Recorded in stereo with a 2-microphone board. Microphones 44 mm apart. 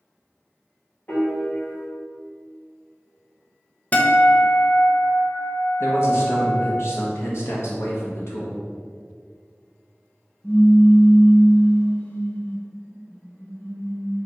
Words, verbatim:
There was a stone bench some ten stacks away from the tool.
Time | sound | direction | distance
1.1 | a piano | 40° left (ahead or behind) | 1.7 m
3.9 | a guitar | 35° left (ahead or behind) | 0.9 m
5.8 | a man speaking | 65° left (ahead or behind) | 1.4 m
10.4 | a pop | 50° left (ahead or behind) | 1.4 m